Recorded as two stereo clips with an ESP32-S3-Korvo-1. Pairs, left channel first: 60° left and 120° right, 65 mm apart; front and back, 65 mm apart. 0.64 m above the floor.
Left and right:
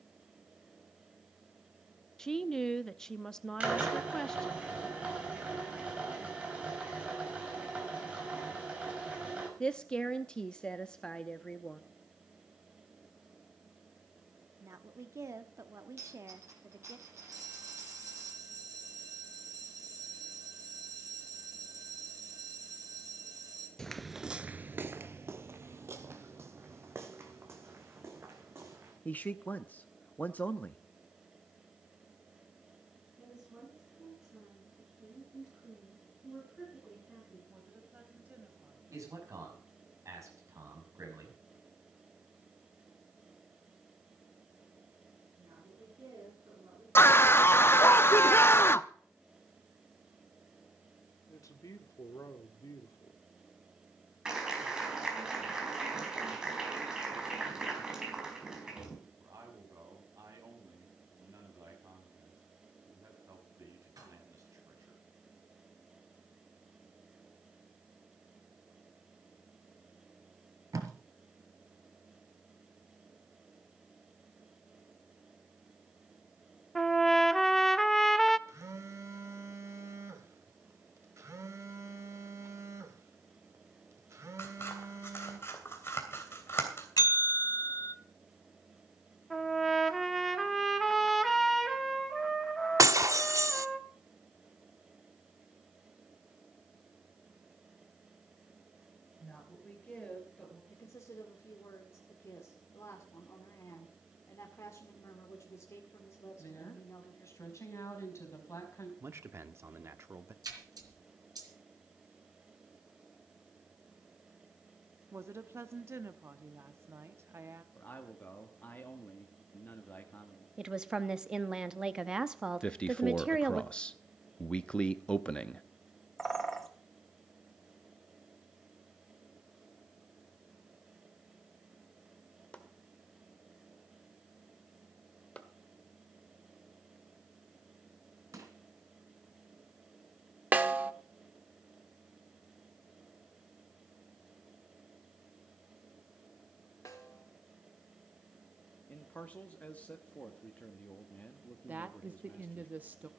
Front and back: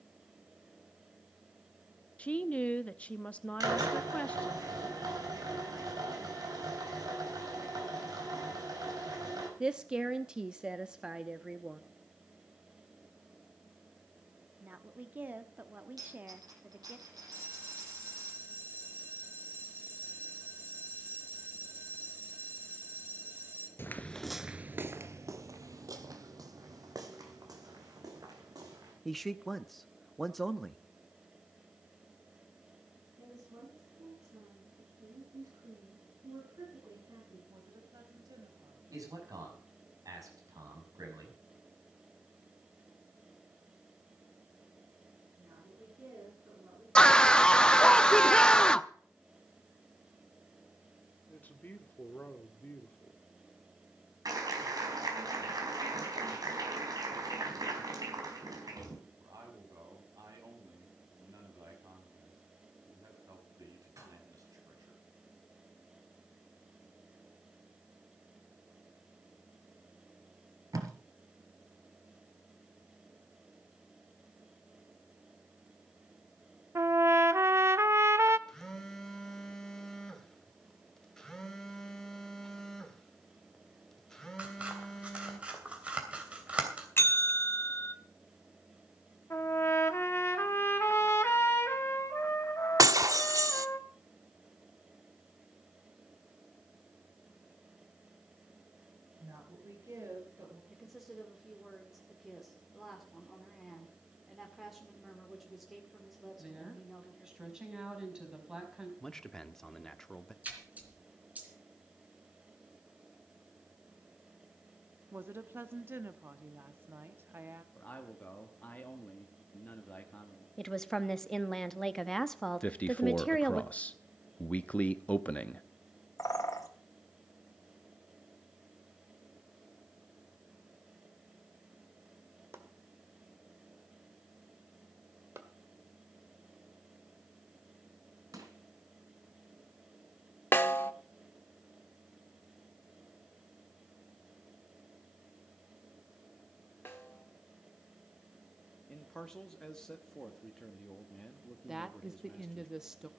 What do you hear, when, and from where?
2.2 s a woman speaking: straight ahead, 0.5 m
3.6 s a drill: 170° left, 4.5 m
9.6 s a woman speaking: 120° left, 0.7 m
14.6 s a woman speaking: 125° right, 1.0 m
16.0 s a dropped coin: 170° right, 8.5 m
17.3 s a bell: 125° right, 4.5 m
23.8 s footsteps: 15° right, 0.7 m; by 28.9 s 170° right, 4 m
29.1 s a man speaking: 85° left, 0.6 m
33.2 s a woman speaking: 155° left, 8 m
37.5 s a woman speaking: 175° left, 3 m
38.9 s a man speaking: 155° right, 6 m
45.4 s a woman speaking: 140° right, 7 m
47.0 s a scream: 65° left, 0.6 m
51.3 s a man speaking: 60° left, 1.6 m
54.2 s a clap: 160° left, 4.5 m
59.2 s a man speaking: 155° right, 5 m
64.0 s dishes clattering: 145° right, 6 m
70.7 s tape being pulled: 150° right, 2.5 m
76.8 s a trumpet: 145° left, 0.5 m
78.5 s a phone buzzing: 85° right, 1.5 m
84.4 s scissors: 110° left, 3 m
87.0 s a bell: 50° left, 1.1 m
89.3 s a trumpet: 25° right, 1.3 m
92.8 s breaking glass: 155° right, 0.7 m
99.2 s a woman speaking: 135° left, 9.5 m
100.7 s a woman speaking: 90° left, 2 m
106.4 s a woman speaking: 100° left, 4.5 m
109.0 s a man speaking: 80° right, 1.0 m
110.4 s a splash: 115° right, 3.5 m
115.1 s a woman speaking: 145° right, 1.0 m
117.8 s a man speaking: 40° left, 1.3 m
120.6 s a woman speaking: 65° right, 0.7 m
122.6 s a man speaking: 20° left, 0.6 m
126.2 s a bird: 25° right, 1.5 m
132.5 s chopping: 130° left, 1.5 m
138.3 s crushing: 155° right, 3.5 m
140.5 s a snare drum: 55° right, 0.8 m
146.8 s a snare drum: 50° left, 2 m
148.9 s a man speaking: 65° left, 1.2 m
151.7 s a woman speaking: 110° right, 0.6 m